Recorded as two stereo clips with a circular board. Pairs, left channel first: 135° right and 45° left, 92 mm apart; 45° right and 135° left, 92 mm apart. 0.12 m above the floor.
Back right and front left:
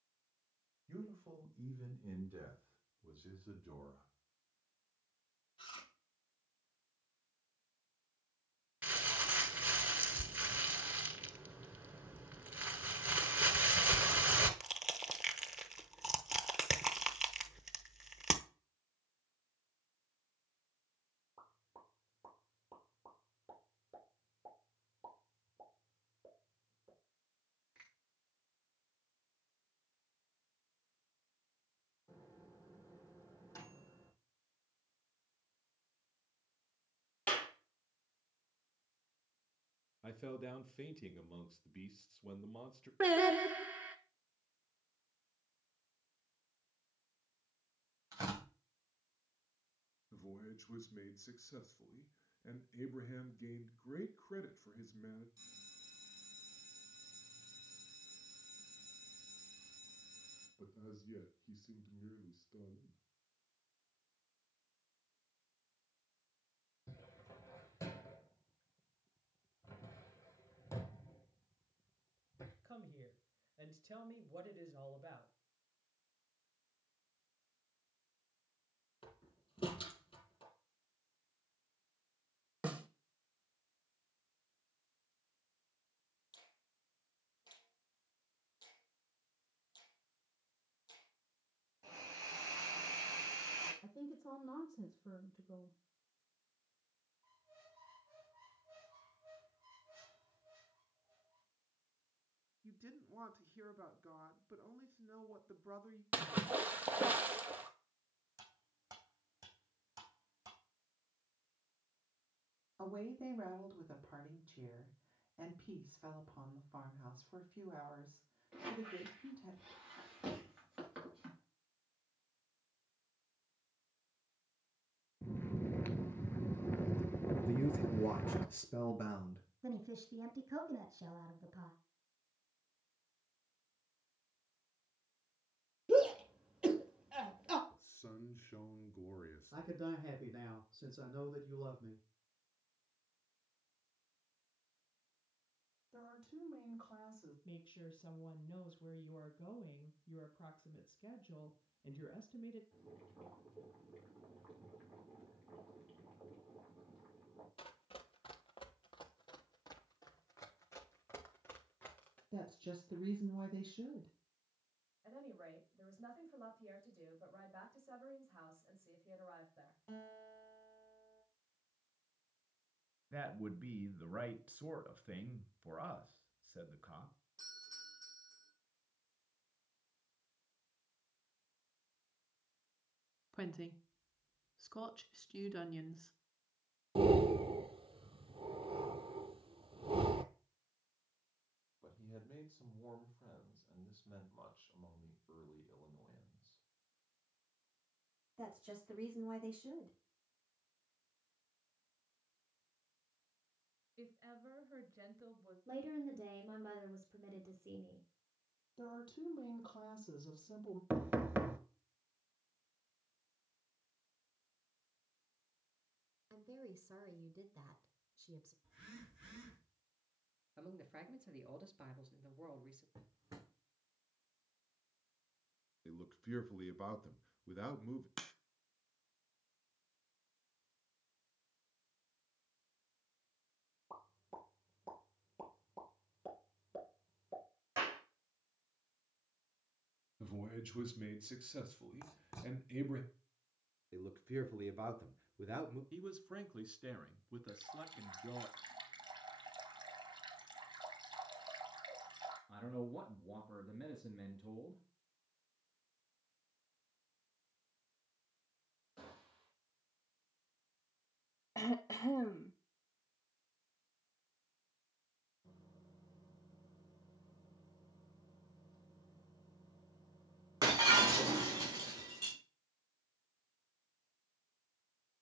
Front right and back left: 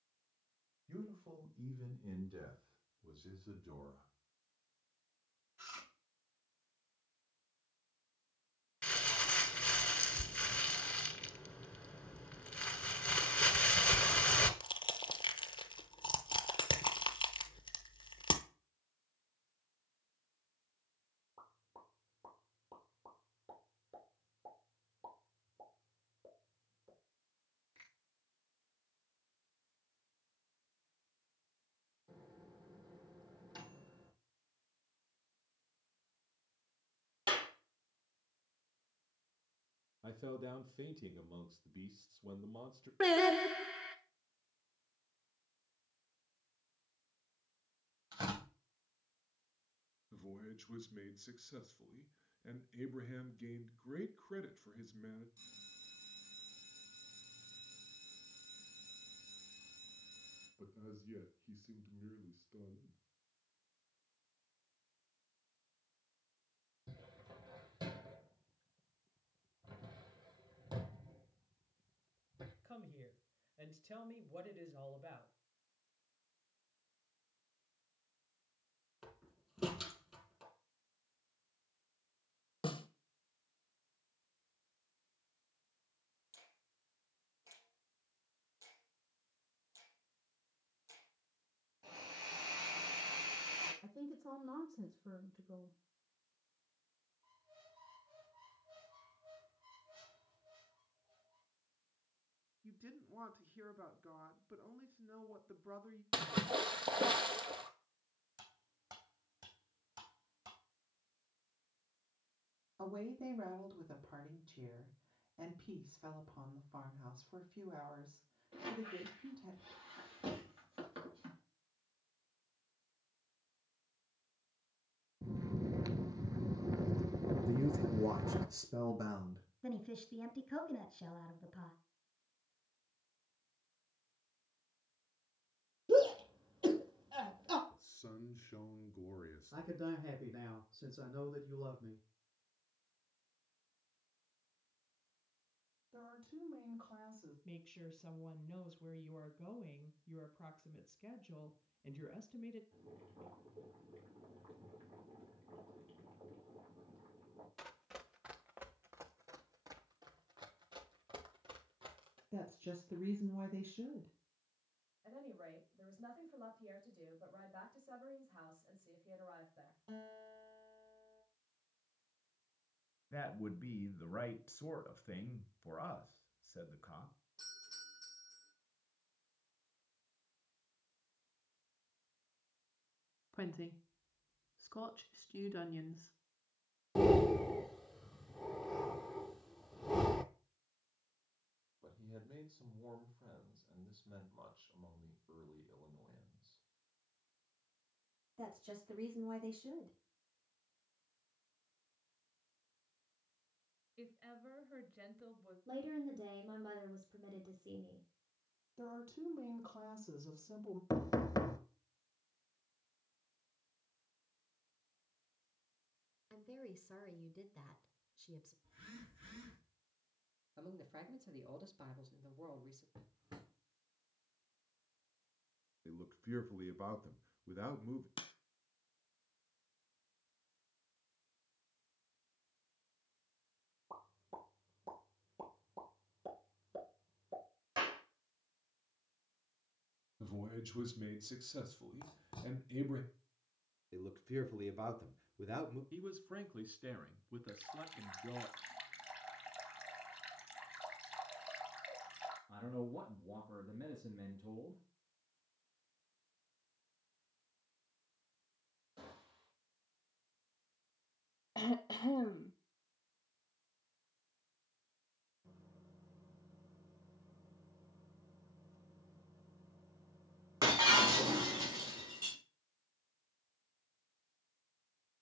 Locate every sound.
0.9 s a man speaking: 105° left, 5.5 m; by 4.0 s 125° left, 4 m
5.6 s chewing: 160° right, 3 m
8.8 s crumpling: 10° left, 1.3 m
14.6 s crushing: 40° right, 0.9 m
21.4 s a pop: 105° left, 3.5 m
27.8 s a finger snap: 125° left, 7.5 m
32.1 s a microwave: 170° left, 3.5 m
37.3 s a clap: 155° left, 3.5 m
40.0 s a man speaking: 145° left, 1.9 m
43.0 s singing: 65° left, 1.2 m
48.1 s tearing paper: 100° left, 6.5 m
50.1 s a man speaking: 140° right, 1.7 m
55.4 s a bell: 95° left, 4.5 m
60.6 s a man speaking: 170° right, 2.5 m
66.9 s a cupboard door: 170° left, 1.4 m
72.6 s a woman speaking: 90° left, 2.5 m
79.0 s a door slam: 140° right, 3 m
82.6 s a snare drum: 30° right, 0.9 m
86.3 s a finger snap: 170° right, 3 m
91.8 s a hiss: 100° left, 6 m
93.8 s a woman speaking: 175° left, 3.5 m
97.2 s a squeak: 110° left, 6 m
102.6 s a woman speaking: 85° left, 1.3 m
106.1 s a splash: 115° left, 1.1 m
108.4 s cutlery clinking: 95° left, 3.5 m
112.8 s a woman speaking: 120° left, 5 m
118.5 s a squeak: 125° left, 6 m
125.2 s snoring: 165° left, 0.7 m
127.5 s a man speaking: 165° left, 2.0 m
129.6 s a woman speaking: 40° left, 1.6 m
135.9 s a shout: 125° left, 2.5 m
137.7 s a man speaking: 85° right, 1.5 m
139.5 s a man speaking: 95° left, 5.5 m
145.9 s a woman speaking: 125° left, 7 m
147.4 s a woman speaking: 130° right, 2.5 m
152.7 s boiling: 125° left, 7 m
157.6 s running footsteps: 130° right, 1.6 m; by 162.2 s 155° left, 3 m
162.3 s a woman speaking: 80° left, 2.5 m
165.0 s a woman speaking: 105° left, 6.5 m
169.9 s a guitar: 160° left, 2.5 m
173.1 s a man speaking: 10° right, 1.3 m
177.4 s a doorbell: 90° left, 6.5 m
183.3 s a woman speaking: 60° right, 1.1 m
186.9 s breathing: 45° left, 0.7 m
191.8 s a man speaking: 155° left, 4.5 m
198.4 s a woman speaking: 120° left, 6.5 m
204.0 s a woman speaking: 75° left, 2 m
205.7 s a woman speaking: 100° left, 2.5 m
208.8 s a woman speaking: 165° right, 3.5 m
210.9 s knocking: 20° right, 1.1 m
216.3 s a woman speaking: 55° left, 1.5 m
218.6 s a phone buzzing: 125° left, 7.5 m
220.6 s a man speaking: 120° left, 2 m
222.9 s a drawer: 100° left, 2.5 m
225.8 s a man speaking: 135° left, 1.2 m
228.2 s a crack: 50° right, 0.5 m
233.9 s a pop: 155° left, 4 m
237.8 s a clap: 105° left, 6 m
240.2 s a man speaking: 120° left, 2.5 m
242.0 s writing: 75° right, 1.5 m
243.9 s a man speaking: 100° left, 1.8 m
245.9 s a man speaking: 100° left, 1.3 m
247.5 s a running tap: 65° left, 1.5 m
252.5 s a man speaking: 130° left, 1.8 m
259.0 s a gunshot: 140° left, 5 m
261.6 s throat clearing: 85° right, 0.9 m
265.4 s a microwave: 170° right, 2.5 m
270.6 s breaking glass: 95° left, 5 m